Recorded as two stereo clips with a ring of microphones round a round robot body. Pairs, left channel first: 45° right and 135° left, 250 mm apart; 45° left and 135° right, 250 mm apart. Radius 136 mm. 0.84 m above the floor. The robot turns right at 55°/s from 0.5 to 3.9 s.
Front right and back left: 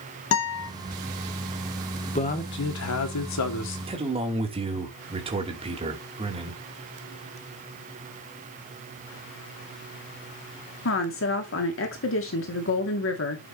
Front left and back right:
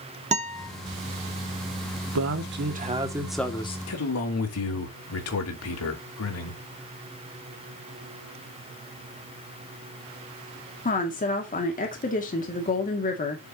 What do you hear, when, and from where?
0.3 s a guitar: 70° right, 2 m; by 0.7 s 60° right, 2 m
2.1 s a man speaking: 110° right, 2 m; by 3.8 s 20° right, 2 m
3.9 s a man speaking: 65° left, 2.5 m; by 6.6 s 70° left, 2.5 m
10.8 s a woman speaking: 10° right, 2 m